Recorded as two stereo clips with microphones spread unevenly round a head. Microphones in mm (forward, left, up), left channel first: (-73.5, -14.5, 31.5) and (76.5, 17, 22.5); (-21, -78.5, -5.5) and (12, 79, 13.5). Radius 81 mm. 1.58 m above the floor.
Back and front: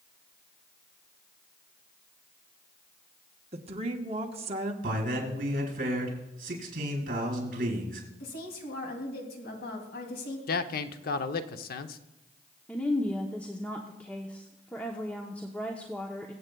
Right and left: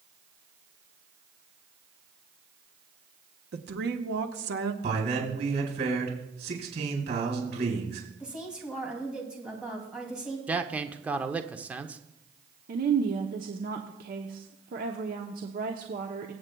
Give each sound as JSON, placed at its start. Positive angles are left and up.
{"t": 3.5, "sound": "a woman speaking", "azimuth_deg": 65, "distance_m": 1.1}
{"t": 4.8, "sound": "a man speaking", "azimuth_deg": 45, "distance_m": 4.5}
{"t": 8.2, "sound": "a woman speaking", "azimuth_deg": 165, "distance_m": 2.5}
{"t": 10.5, "sound": "a man speaking", "azimuth_deg": 160, "distance_m": 0.7}
{"t": 12.7, "sound": "a woman speaking", "azimuth_deg": 110, "distance_m": 0.9}